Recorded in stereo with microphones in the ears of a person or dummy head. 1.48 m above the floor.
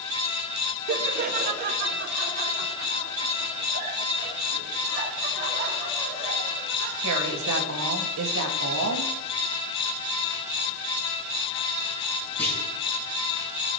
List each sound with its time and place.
0.9 s laughter: 45° right (ahead or behind), 0.7 m; by 6.9 s 50° right (ahead or behind), 3.5 m
7.0 s a woman speaking: 75° right (ahead or behind), 2.5 m
12.4 s a clunk: 10° left (ahead or behind), 5.5 m